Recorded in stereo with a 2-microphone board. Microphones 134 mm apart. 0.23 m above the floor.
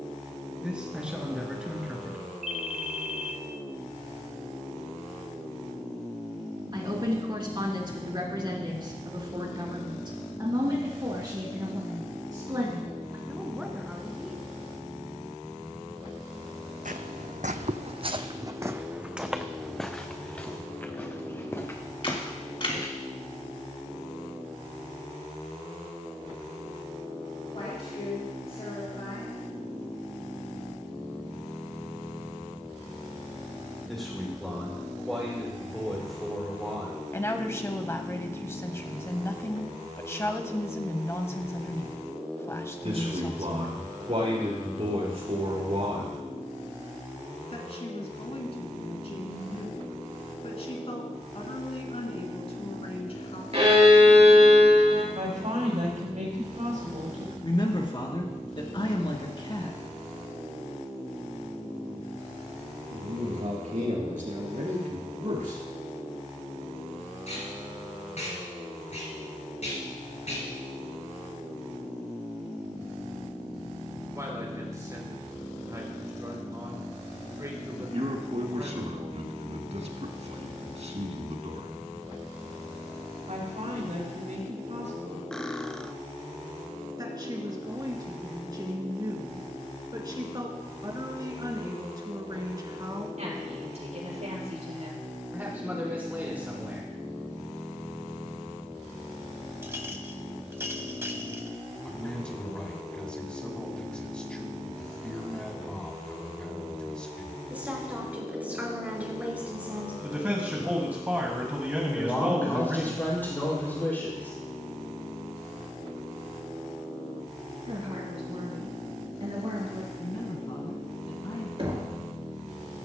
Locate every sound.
0.6 s a man speaking: 5° right (ahead or behind), 2.5 m
2.4 s a ringtone: 60° left (ahead or behind), 0.7 m
6.7 s a woman speaking: 35° right (ahead or behind), 3 m
10.4 s a woman speaking: 30° right (ahead or behind), 2.0 m
13.3 s a woman speaking: 10° right (ahead or behind), 2.5 m
16.9 s footsteps: 80° right, 0.8 m; by 23.0 s 20° left (ahead or behind), 2.5 m
22.0 s a camera shutter: 45° left (ahead or behind), 2 m
27.5 s a woman speaking: 50° left (ahead or behind), 3.5 m
33.9 s a man speaking: centre (ahead or behind), 7 m
37.1 s a woman speaking: 20° left (ahead or behind), 1.1 m
42.8 s a man speaking: 50° right (ahead or behind), 4.5 m
47.5 s a woman speaking: 50° left (ahead or behind), 2.5 m
53.5 s a violin: 50° right (ahead or behind), 4.5 m
55.1 s a woman speaking: 70° right (ahead or behind), 5.5 m
57.4 s a man speaking: 40° left (ahead or behind), 2.5 m
62.9 s a man speaking: 75° right (ahead or behind), 3.5 m
67.3 s tape being pulled: 60° left (ahead or behind), 4.5 m
74.2 s a man speaking: 25° right (ahead or behind), 4 m
77.8 s a man speaking: 55° right (ahead or behind), 2.5 m
83.3 s a woman speaking: 70° right (ahead or behind), 4 m
85.3 s cutlery clinking: 5° left (ahead or behind), 0.7 m
87.0 s a woman speaking: 30° right (ahead or behind), 2.5 m
93.2 s a woman speaking: 60° right (ahead or behind), 5 m
95.3 s a man speaking: 15° right (ahead or behind), 5.5 m
99.6 s a clink: 20° right (ahead or behind), 0.9 m
101.8 s a man speaking: 5° left (ahead or behind), 2.0 m
107.5 s a woman speaking: 10° right (ahead or behind), 3.5 m
110.0 s a man speaking: 10° right (ahead or behind), 1.5 m
111.9 s a man speaking: 15° left (ahead or behind), 6.5 m
117.7 s a woman speaking: 55° right (ahead or behind), 3 m
120.0 s a man speaking: 45° left (ahead or behind), 1.5 m
121.6 s knocking: 45° right (ahead or behind), 3.5 m